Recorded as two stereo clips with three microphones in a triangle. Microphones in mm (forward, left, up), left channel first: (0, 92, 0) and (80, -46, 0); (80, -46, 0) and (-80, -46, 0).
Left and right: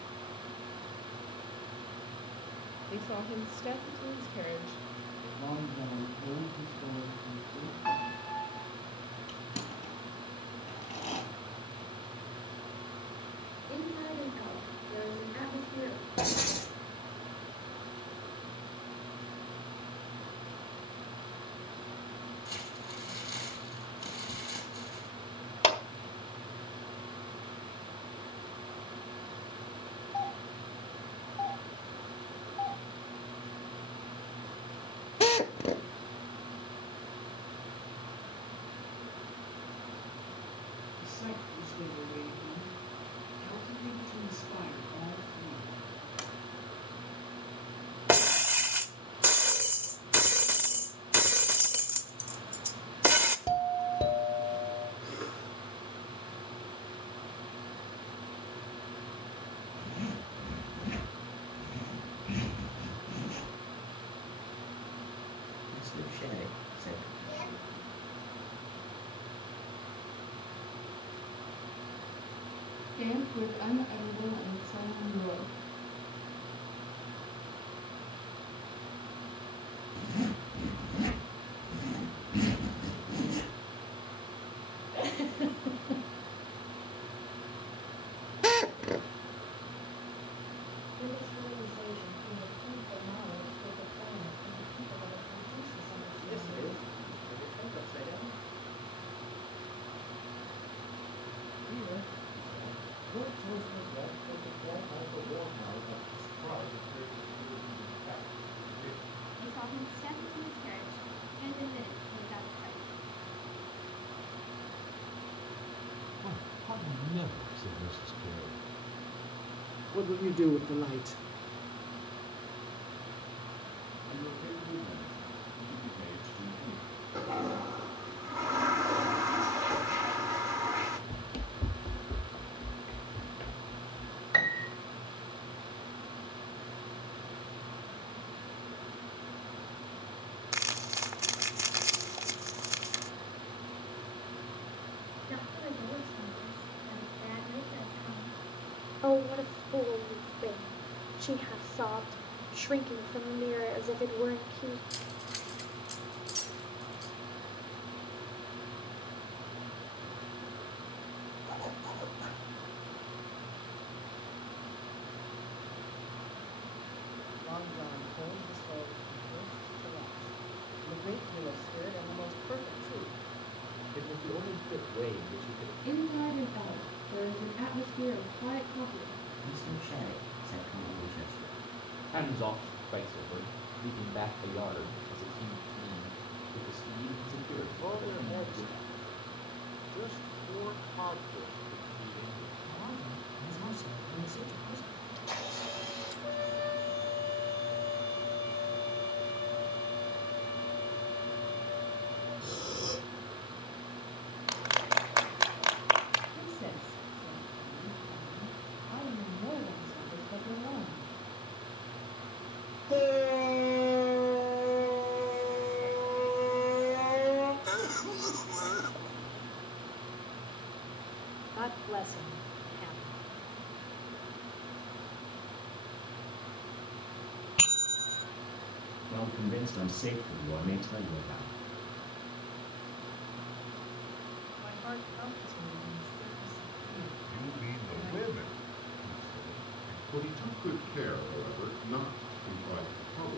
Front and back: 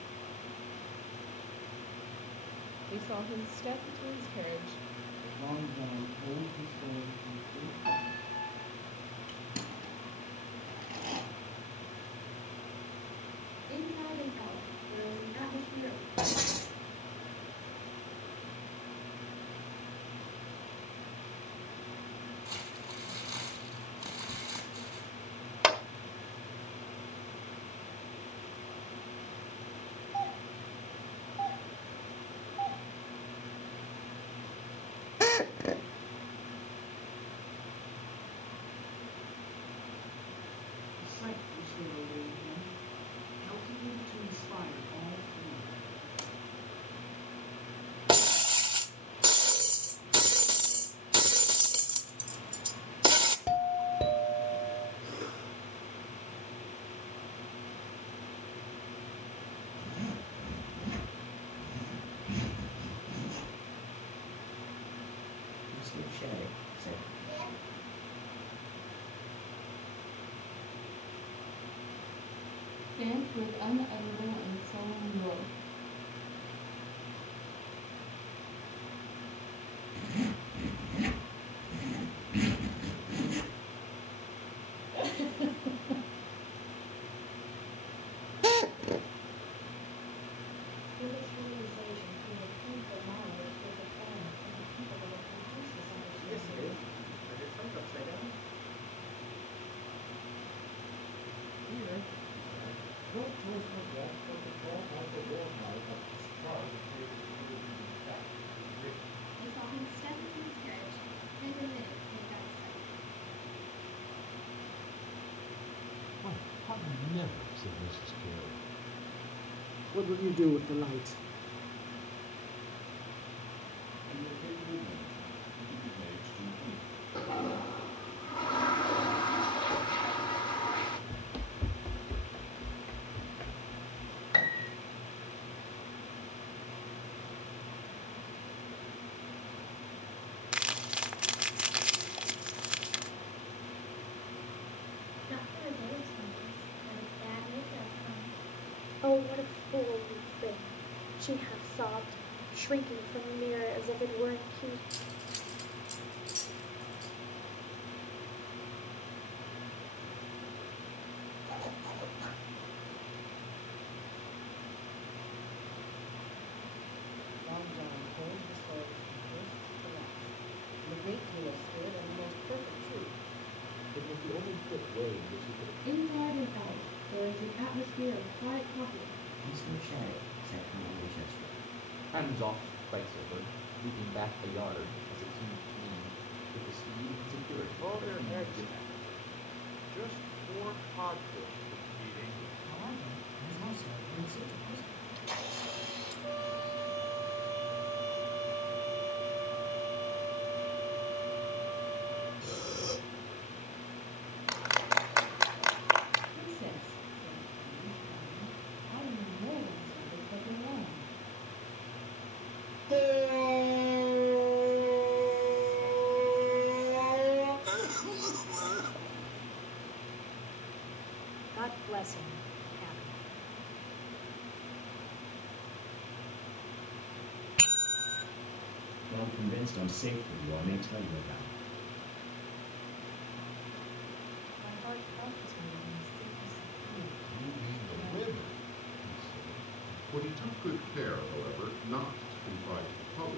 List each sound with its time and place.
2.9 s a woman speaking: 145° left, 1.3 m
5.4 s a man speaking: 150° left, 2 m
7.8 s a piano: 165° right, 4 m
9.3 s crushing: 160° left, 3 m
13.7 s a woman speaking: 160° right, 8.5 m
16.2 s writing: 120° left, 4 m
22.4 s crumpling: 110° left, 8 m
25.6 s a clap: 95° left, 1.5 m
30.1 s a doorbell: 90° left, 3 m
35.2 s a drill: 70° left, 0.6 m
41.0 s a woman speaking: 100° left, 4.5 m
46.2 s a sliding door: 145° right, 1.9 m
48.1 s breaking glass: 130° right, 0.8 m
53.5 s a doorbell: 105° left, 1.3 m
55.0 s a cough: 165° right, 7 m
59.8 s a zipper: 120° left, 7.5 m
65.7 s a man speaking: 130° left, 6 m
67.2 s a child speaking: 135° left, 2.5 m
73.0 s a woman speaking: 130° left, 3 m
80.0 s a zipper: 175° right, 3.5 m
84.9 s a giggle: 120° left, 6.5 m
88.4 s a drill: 145° right, 0.8 m
91.0 s a woman speaking: 130° right, 2.5 m
96.2 s a man speaking: 110° left, 5.5 m
101.7 s a man speaking: 170° left, 5 m
106.1 s a man speaking: 170° right, 8 m
109.4 s a woman speaking: 160° right, 3 m
116.2 s a man speaking: 40° right, 0.9 m
119.9 s a man speaking: 145° right, 0.8 m
124.0 s a man speaking: 170° right, 4.5 m
127.2 s a toilet flushing: 10° right, 0.6 m
131.1 s running footsteps: 115° left, 0.7 m; by 134.1 s 75° left, 3.5 m
134.3 s a piano: 60° left, 1.9 m
140.5 s crumpling: 105° right, 0.5 m
145.3 s a woman speaking: 135° right, 6.5 m
149.0 s a woman speaking: 35° left, 0.9 m
154.9 s keys jangling: 150° right, 4 m
161.4 s a zipper: 165° right, 5 m
167.4 s a man speaking: 175° right, 1.7 m
173.9 s a man speaking: 140° right, 1.5 m
175.8 s a woman speaking: 140° left, 6 m
179.4 s a man speaking: 165° right, 2.5 m
182.1 s a man speaking: 150° left, 1.5 m
187.7 s a man speaking: 80° left, 1.0 m
192.7 s a man speaking: 80° left, 3 m
194.9 s a camera shutter: 170° right, 7 m
196.2 s a trumpet: 110° left, 7 m
202.4 s breathing: 60° left, 0.8 m
204.5 s a clap: 120° right, 1.5 m
206.3 s a woman speaking: 175° right, 2.5 m
212.9 s a shout: 170° right, 2 m
217.6 s a cough: 160° left, 1.4 m
221.5 s a woman speaking: 55° left, 1.1 m
227.6 s a bell: 160° left, 0.6 m
229.1 s a man speaking: straight behind, 5 m
234.6 s a woman speaking: 145° right, 2.5 m
237.3 s a man speaking: 50° left, 1.4 m
240.1 s a man speaking: 90° left, 5 m